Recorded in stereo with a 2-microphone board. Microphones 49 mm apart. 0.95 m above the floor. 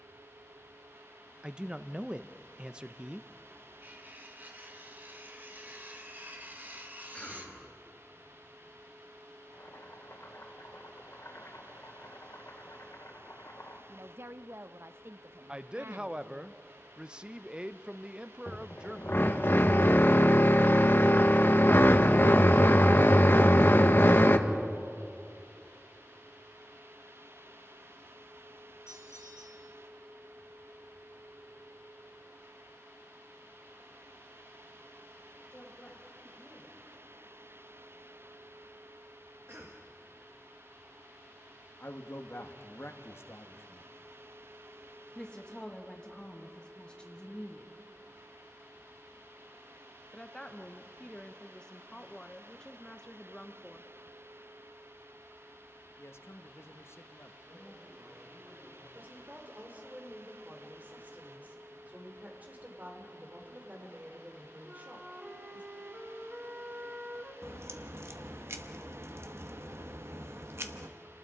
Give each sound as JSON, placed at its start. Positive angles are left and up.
{"t": 1.4, "sound": "a man speaking", "side_deg": -20, "distance_m": 0.6}
{"t": 3.8, "sound": "cutlery clinking", "side_deg": -40, "distance_m": 1.9}
{"t": 7.1, "sound": "a cough", "side_deg": 20, "distance_m": 7.0}
{"t": 9.5, "sound": "boiling", "side_deg": 80, "distance_m": 2.5}
{"t": 13.9, "sound": "a woman speaking", "side_deg": -55, "distance_m": 0.6}
{"t": 15.5, "sound": "a man speaking", "side_deg": -20, "distance_m": 0.5}
{"t": 18.5, "sound": "a drill", "side_deg": 45, "distance_m": 1.1}
{"t": 28.9, "sound": "a bell", "side_deg": 80, "distance_m": 4.0}
{"t": 35.5, "sound": "a woman speaking", "side_deg": 20, "distance_m": 4.5}
{"t": 39.5, "sound": "a cough", "side_deg": -60, "distance_m": 1.6}
{"t": 41.8, "sound": "a man speaking", "side_deg": 55, "distance_m": 1.4}
{"t": 45.1, "sound": "a woman speaking", "side_deg": 15, "distance_m": 1.4}
{"t": 50.1, "sound": "a woman speaking", "side_deg": 15, "distance_m": 0.8}
{"t": 56.0, "sound": "a man speaking", "side_deg": 60, "distance_m": 1.0}
{"t": 57.5, "sound": "a man speaking", "side_deg": -65, "distance_m": 7.0}
{"t": 59.0, "sound": "a woman speaking", "side_deg": -35, "distance_m": 3.0}
{"t": 64.6, "sound": "a flute", "side_deg": -40, "distance_m": 2.5}
{"t": 67.4, "sound": "a crack", "side_deg": -65, "distance_m": 1.1}